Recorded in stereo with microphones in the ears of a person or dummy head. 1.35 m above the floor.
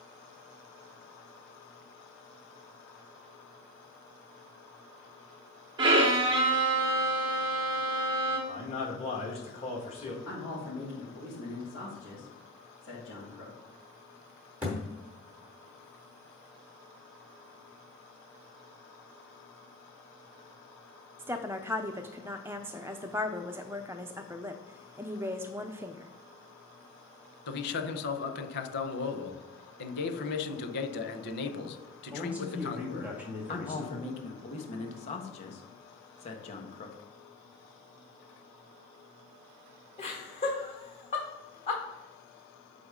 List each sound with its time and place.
5.8 s a violin: 30° right (ahead or behind), 1.1 m
8.5 s a man speaking: 30° left (ahead or behind), 1.9 m
10.2 s a man speaking: 60° left (ahead or behind), 2.5 m
14.6 s a thud: 10° right (ahead or behind), 1.1 m
21.2 s a woman speaking: 10° right (ahead or behind), 0.6 m
27.5 s a man speaking: 65° left (ahead or behind), 0.8 m
32.1 s a man speaking: 10° right (ahead or behind), 2.0 m
33.5 s a man speaking: 40° left (ahead or behind), 1.2 m
40.0 s laughter: 30° left (ahead or behind), 1.9 m